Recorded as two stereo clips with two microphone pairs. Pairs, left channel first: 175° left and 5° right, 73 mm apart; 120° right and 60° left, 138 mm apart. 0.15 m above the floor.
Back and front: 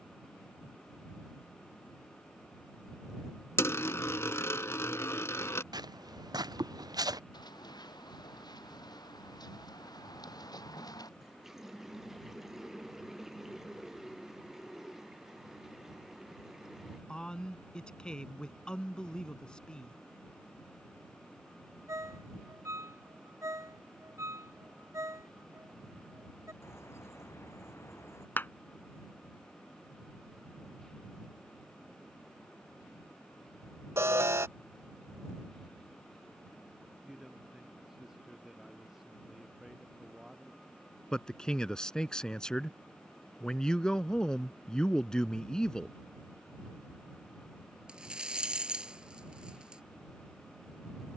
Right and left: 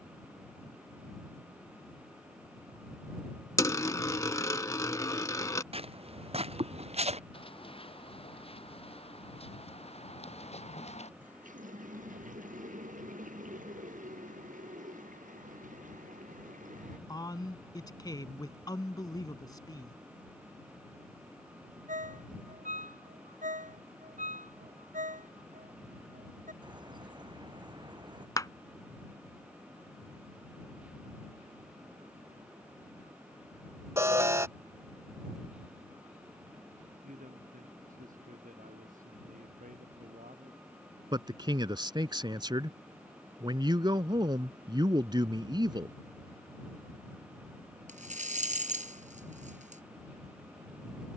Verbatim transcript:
On it came with unbelievable speed. But the king of the snakes answered, "When you go home, you will do me evil."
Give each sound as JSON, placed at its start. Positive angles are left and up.
{"t": 3.6, "sound": "a dropped coin", "azimuth_deg": -165}
{"t": 5.7, "sound": "footsteps", "azimuth_deg": 15}
{"t": 7.3, "sound": "running footsteps", "azimuth_deg": -165}
{"t": 11.2, "sound": "a running tap", "azimuth_deg": 80}
{"t": 17.1, "sound": "a man speaking", "azimuth_deg": -120}
{"t": 21.9, "sound": "a ringtone", "azimuth_deg": 40}
{"t": 26.6, "sound": "a bird", "azimuth_deg": 120}
{"t": 28.4, "sound": "a clap", "azimuth_deg": -155}
{"t": 34.0, "sound": "an alarm", "azimuth_deg": 5}
{"t": 37.0, "sound": "a man speaking", "azimuth_deg": 80}
{"t": 41.1, "sound": "a man speaking", "azimuth_deg": 100}
{"t": 47.9, "sound": "a rattle", "azimuth_deg": 70}